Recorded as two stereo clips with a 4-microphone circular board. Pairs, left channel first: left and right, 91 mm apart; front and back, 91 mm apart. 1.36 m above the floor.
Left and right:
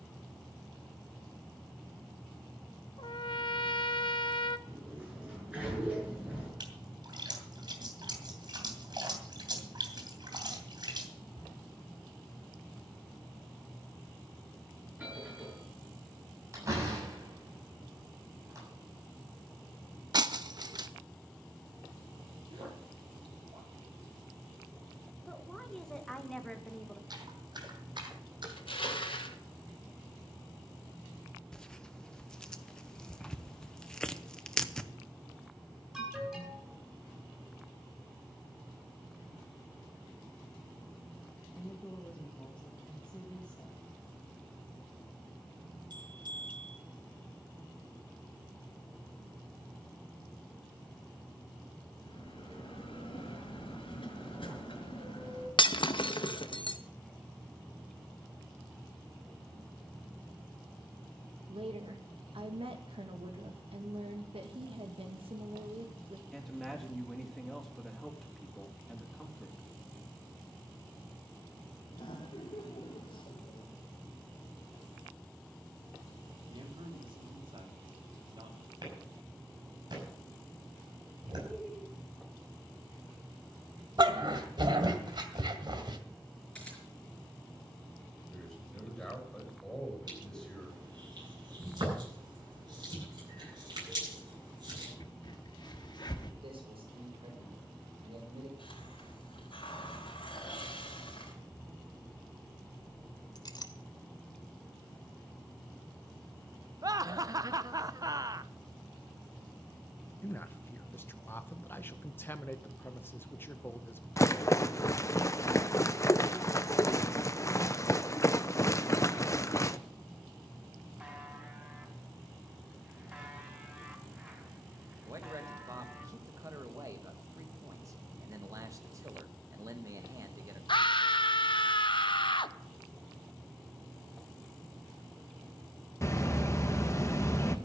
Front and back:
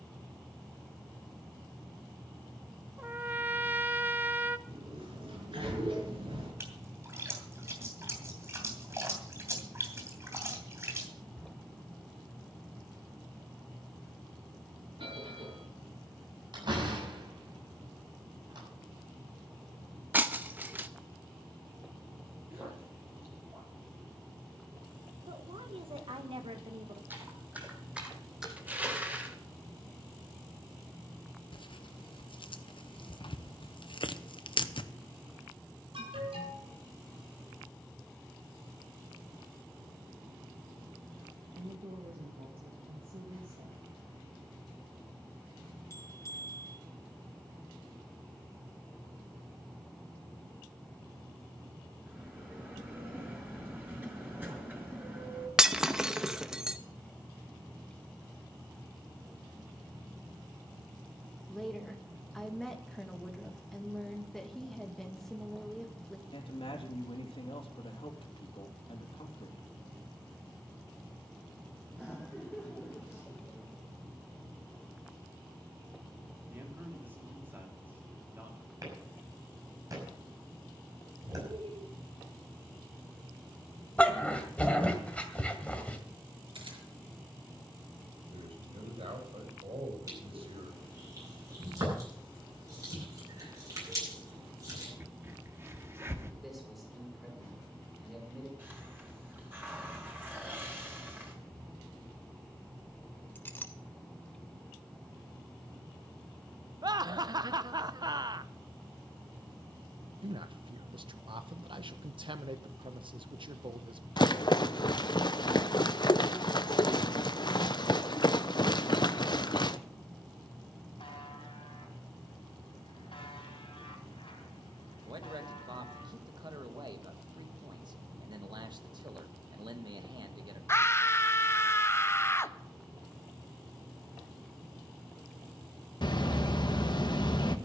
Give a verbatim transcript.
I never have been able to. Later, I met Colonel Woodruff and learned that he had been similarly afflicted. I can't imagine you anything else but a help to people and a comfort. The Emperor listened in silence, not. There's no doubt at all that Monsieur. This was incredible. He admitted. Do not fear, Mister Moffin, that I shall contaminate the premises which your gold has. Roy directed Bob to keep the cutter away about three points, and then lash the tiller and lend me a hand to get a.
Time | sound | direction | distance
3.0 | a trumpet | 110° left | 0.7 m
4.7 | a sliding door | 165° right | 7.5 m
6.6 | a splash | 120° right | 2.5 m
11.3 | a cupboard door | 85° right | 5 m
15.0 | a bell | 160° right | 8.5 m
16.5 | a door slam | 145° right | 7 m
20.1 | breaking glass | 115° right | 0.8 m
22.5 | a splash | 115° right | 6.5 m
25.2 | a woman speaking | 175° left | 1.8 m
27.1 | footsteps | 115° right | 2.5 m
28.6 | crushing | 110° left | 1.6 m
31.5 | tearing paper | 10° left | 0.8 m
35.9 | an alarm | 175° right | 8 m
41.5 | a woman speaking | 165° left | 2 m
45.9 | a bell | 55° right | 4 m
52.1 | a bell | 110° left | 5 m
55.6 | breaking glass | 95° left | 0.9 m
61.5 | a woman speaking | 85° right | 2 m
66.3 | a man speaking | straight ahead | 3 m
71.9 | laughter | 90° left | 2.5 m
76.5 | a man speaking | 110° right | 3.5 m
78.8 | a clap | 130° right | 6 m
81.4 | laughter | 175° right | 5 m
84.0 | a dog barking | 75° right | 2.0 m
86.5 | a camera shutter | 170° left | 5.5 m
88.3 | a man speaking | 175° left | 6.5 m
90.1 | crushing | 130° right | 10 m
95.0 | a crack | 120° left | 1.5 m
96.4 | a man speaking | 90° right | 5 m
98.6 | a hiss | 110° left | 4.5 m
101.4 | an explosion | 35° right | 4.5 m
103.3 | a clink | 60° left | 1.1 m
106.8 | laughter | 140° right | 0.6 m
110.2 | a man speaking | 155° left | 0.9 m
114.2 | a rattle | 35° left | 0.6 m
121.0 | a buzzer | 15° right | 4 m
125.1 | a man speaking | 145° right | 1.5 m
130.7 | a scream | 60° left | 0.6 m
136.0 | a bird | 35° left | 1.0 m